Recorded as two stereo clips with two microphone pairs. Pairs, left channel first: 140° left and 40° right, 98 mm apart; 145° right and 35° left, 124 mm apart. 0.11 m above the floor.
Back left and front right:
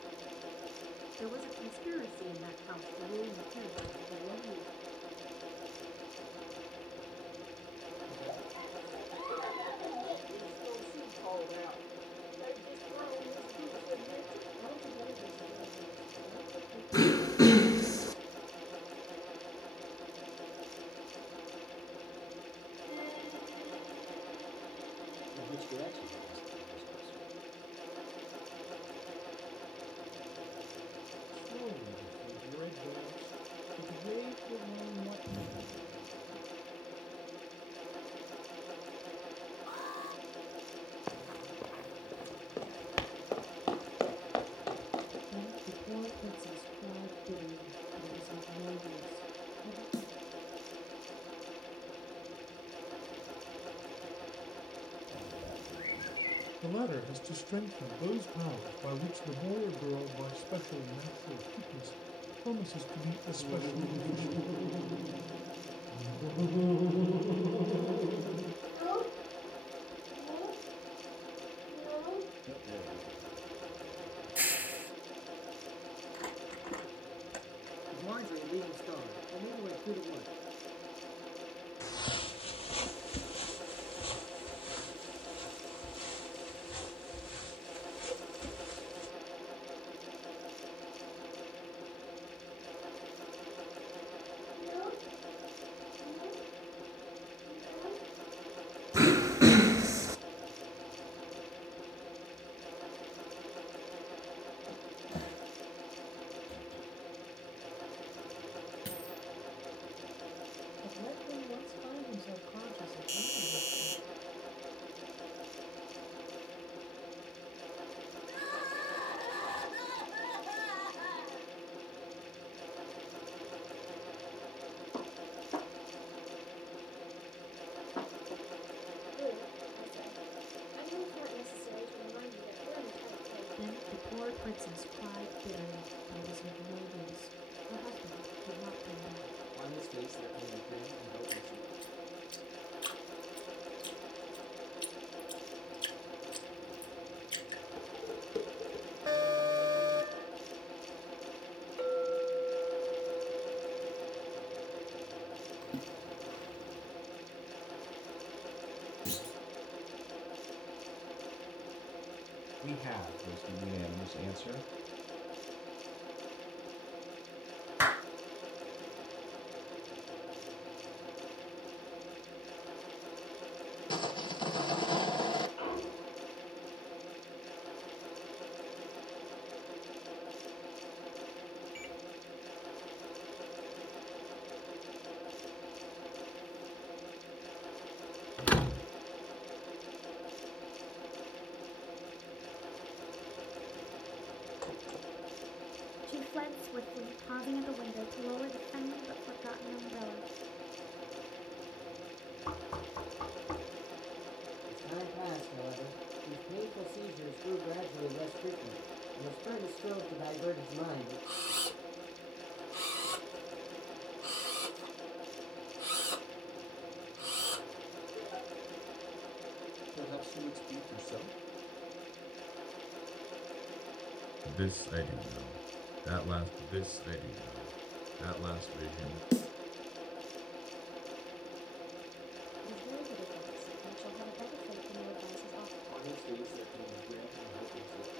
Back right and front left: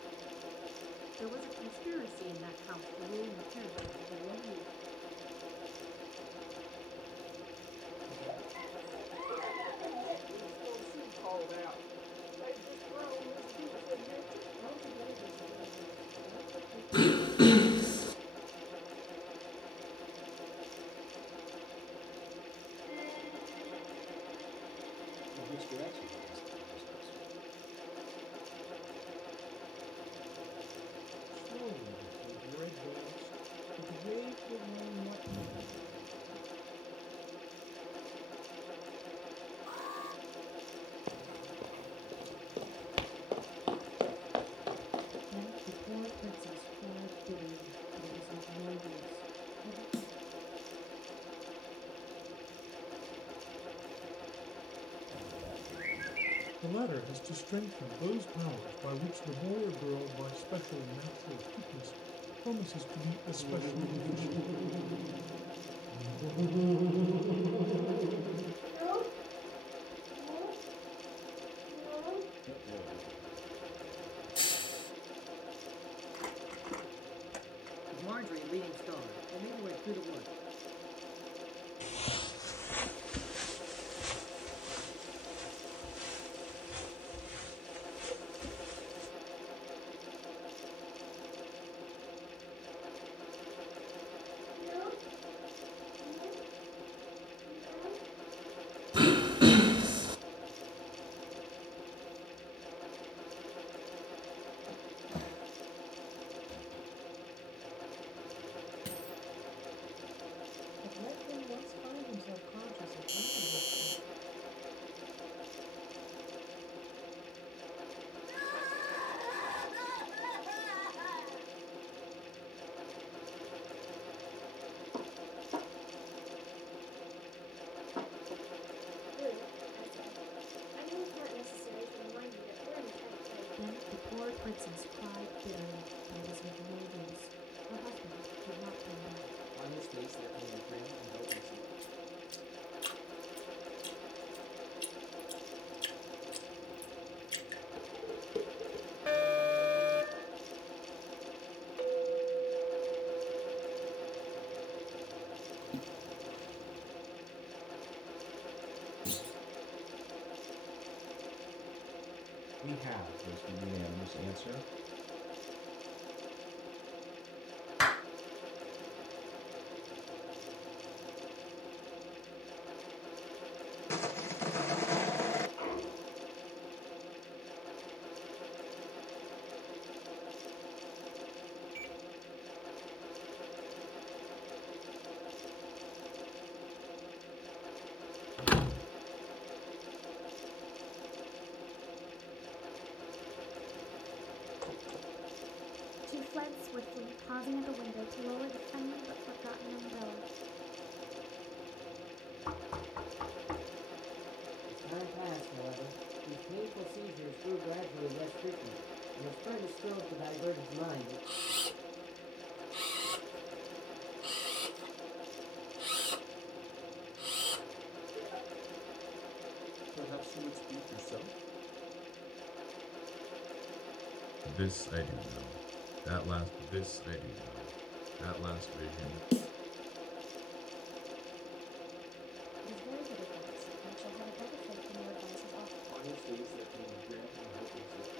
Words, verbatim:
There was a conspiracy in that house for me and Matilda for one week. Hold out. They just throw these people in there. The latter is to strengthen those powers by which the boy or girl by special natural fitness promises to be especially efficient. Marjorie leading star, and anyway, good at work. Princess cried bitterly, but was of no use. Her husband did not come back. My mistakes that came with him and helped me. We have, was the unanimous answer. Fled swiftly, pausing at the window to lower the friendly but forgotten umbrella. As time passed, however, these painful seizures grew gradually less frequent, and his friend strove to divert his mind. Perhaps you would speak yourself? This I do know. That last, this I do know. That last vision. These very good advice, and I shall have a better faith in your advice as often. Honest things that can grant and help you.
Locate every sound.
1.2 s a woman speaking: 90° right, 1.3 m; by 4.8 s 115° left, 2.5 m
3.8 s snoring: 155° left, 4 m
8.1 s a giggle: 105° left, 1.6 m
10.3 s a woman speaking: 110° left, 7.5 m
14.6 s a woman speaking: 105° left, 3 m
16.9 s throat clearing: straight behind, 0.8 m
22.9 s a violin: 100° left, 6.5 m
25.3 s a man speaking: 130° left, 5 m
31.3 s a man speaking: 165° left, 2 m
35.3 s an explosion: 80° left, 3.5 m
39.7 s an alarm: 100° left, 5 m
41.1 s running footsteps: 45° left, 0.6 m; by 45.2 s 90° left, 2.5 m
45.3 s a woman speaking: 115° left, 2 m
49.9 s a snare drum: 130° left, 0.9 m
55.1 s a bird: 110° left, 0.5 m
56.6 s a man speaking: 170° left, 2.0 m
63.4 s laughter: 85° left, 6 m
68.6 s a child speaking: 100° left, 2 m
72.5 s a rattle: 110° right, 0.6 m
76.1 s crumpling: 120° left, 6.5 m
77.9 s a man speaking: 140° left, 1.8 m
81.8 s footsteps: 155° right, 0.5 m; by 89.1 s 115° left, 6.5 m
88.1 s a cowbell: 95° left, 8 m
94.6 s a child speaking: 105° left, 1.4 m
98.9 s throat clearing: 5° left, 0.6 m
104.7 s a cupboard door: 135° left, 2 m
108.8 s a dropped coin: 95° left, 6.5 m
110.8 s a woman speaking: 100° left, 4 m
113.1 s a doorbell: 90° left, 2.5 m
118.3 s crying: 115° left, 6.5 m
124.9 s dishes clattering: 90° left, 7.5 m
129.2 s a woman speaking: 110° left, 3.5 m
133.6 s a woman speaking: 75° left, 1.3 m
139.6 s a man speaking: 95° left, 6 m
141.3 s dripping: 170° left, 2 m
147.8 s dishes clattering: 90° left, 2.5 m
149.1 s an alarm: 35° right, 1.0 m
151.8 s a clink: 115° left, 7 m
155.6 s a splash: straight behind, 3.5 m
159.1 s a clunk: straight behind, 2.5 m
162.6 s a man speaking: 95° left, 2.5 m
167.8 s a clap: 45° right, 1.2 m
173.9 s sawing: 150° left, 1.1 m
175.6 s a clunk: 150° left, 1.5 m
181.8 s a microwave: 50° left, 1.4 m
188.4 s a door slam: 170° left, 1.1 m
194.6 s a crack: 100° left, 3 m
196.1 s a woman speaking: 80° left, 1.2 m
202.5 s knocking: 110° left, 8.5 m
204.7 s a man speaking: 110° left, 3 m
211.2 s a camera shutter: 85° left, 7 m
218.1 s a giggle: 115° left, 4 m
219.9 s a man speaking: 160° left, 2.5 m
224.4 s a man speaking: 80° right, 1.4 m
226.6 s a man speaking: 90° right, 1.1 m
229.3 s a snare drum: 165° right, 1.9 m
232.6 s a woman speaking: 125° left, 4.5 m
235.9 s a man speaking: 120° left, 5 m